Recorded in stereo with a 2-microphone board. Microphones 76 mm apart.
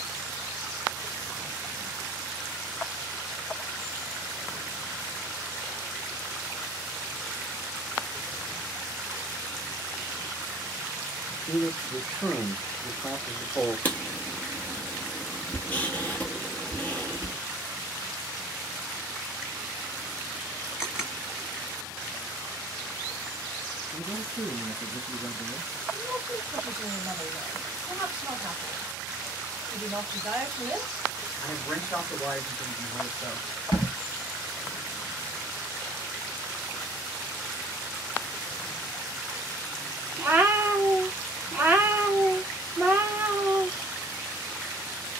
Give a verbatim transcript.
You return the top of the pole. You don't see enough of this is under it. What is probably another way? So much not happening. You do not desire to live? I have wrenched off the wires and things and let it go.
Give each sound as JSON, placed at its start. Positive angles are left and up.
{"t": 11.3, "sound": "a man speaking", "side_deg": 20, "distance_m": 1.3}
{"t": 13.8, "sound": "writing", "side_deg": 20, "distance_m": 0.9}
{"t": 20.8, "sound": "a camera shutter", "side_deg": -10, "distance_m": 1.1}
{"t": 23.9, "sound": "a man speaking", "side_deg": -10, "distance_m": 2.0}
{"t": 25.9, "sound": "a woman speaking", "side_deg": -20, "distance_m": 1.5}
{"t": 31.4, "sound": "a man speaking", "side_deg": 25, "distance_m": 1.6}
{"t": 33.7, "sound": "a thud", "side_deg": 50, "distance_m": 1.6}
{"t": 40.2, "sound": "a cat meowing", "side_deg": -20, "distance_m": 0.9}